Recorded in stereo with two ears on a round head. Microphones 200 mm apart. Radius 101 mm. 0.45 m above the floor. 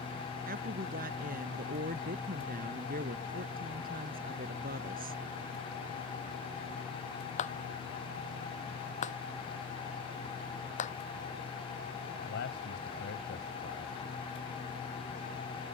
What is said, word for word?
After we got in, the ore did come down, and there were fourteen tons of it above us.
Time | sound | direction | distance
0.5 | a woman speaking | 40° right (ahead or behind) | ?
7.4 | a clap | 30° left (ahead or behind) | ?
12.2 | a man speaking | 55° left (ahead or behind) | ?